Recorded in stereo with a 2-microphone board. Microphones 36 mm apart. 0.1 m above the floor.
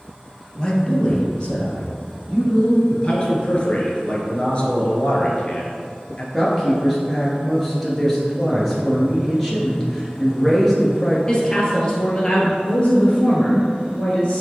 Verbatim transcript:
Why, Billy, said I, you little... The pipes were perforated like the nozzle of a watering can. And shopkeepers packed most of their supplies for immediate shipment and raised the price. His castle is more than I was in the former. Why does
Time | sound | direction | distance
0.6 | a man speaking | 20° left (ahead or behind) | 1.6 m
2.9 | a man speaking | 30° left (ahead or behind) | 1.3 m
6.3 | a woman speaking | 10° left (ahead or behind) | 1.9 m
11.3 | a woman speaking | 20° left (ahead or behind) | 1.8 m
12.6 | a woman speaking | 30° left (ahead or behind) | 1.2 m